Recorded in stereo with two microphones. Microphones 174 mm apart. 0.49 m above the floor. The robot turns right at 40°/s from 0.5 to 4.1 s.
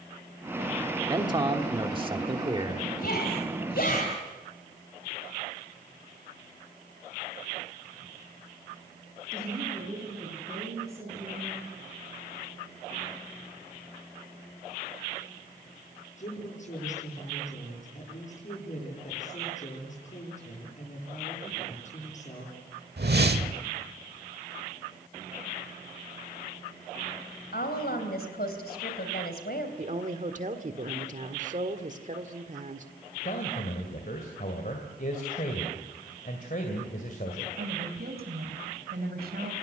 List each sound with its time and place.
1.1 s a man speaking: 25° right (ahead or behind), 1.4 m
3.0 s a shout: 60° left (ahead or behind), 3.5 m; by 4.1 s 55° left (ahead or behind), 3.5 m
9.3 s a woman speaking: 15° right (ahead or behind), 7.5 m
16.2 s a woman speaking: 45° left (ahead or behind), 9 m
23.0 s a whoosh: 70° right (ahead or behind), 1.1 m
27.5 s a woman speaking: 65° left (ahead or behind), 3 m
29.8 s a woman speaking: 45° right (ahead or behind), 1.6 m
33.2 s a man speaking: 55° left (ahead or behind), 2.5 m
37.6 s a woman speaking: 65° right (ahead or behind), 3.5 m